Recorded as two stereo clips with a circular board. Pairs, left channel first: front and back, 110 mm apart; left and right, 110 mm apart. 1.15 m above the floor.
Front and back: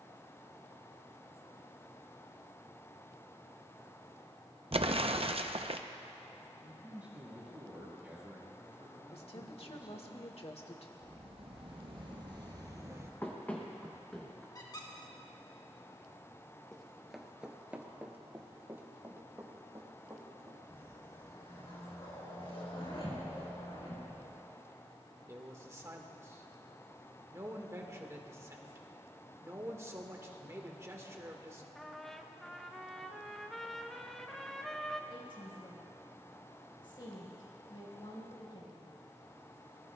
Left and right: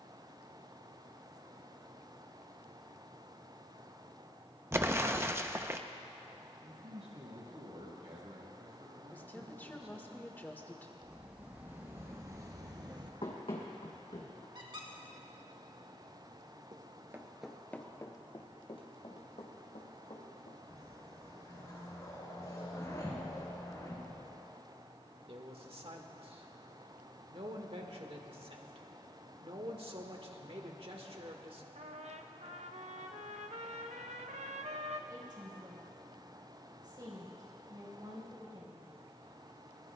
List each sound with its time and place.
4.7 s an explosion: 155° right, 0.7 m
6.6 s a man speaking: 105° right, 5 m
9.1 s a woman speaking: 20° left, 1.4 m
11.0 s footsteps: 170° right, 2.5 m; by 13.1 s 120° right, 1.7 m
13.2 s running footsteps: 70° left, 2.5 m; by 14.4 s 90° left, 2.5 m
14.6 s a squeak: 50° right, 2.5 m
16.7 s running footsteps: 85° right, 1.4 m; by 20.6 s 110° left, 4 m
20.7 s a whoosh: 40° left, 3.5 m
25.3 s a man speaking: 115° right, 1.6 m
31.8 s a trumpet: 85° right, 0.9 m
35.1 s a woman speaking: 40° right, 4.5 m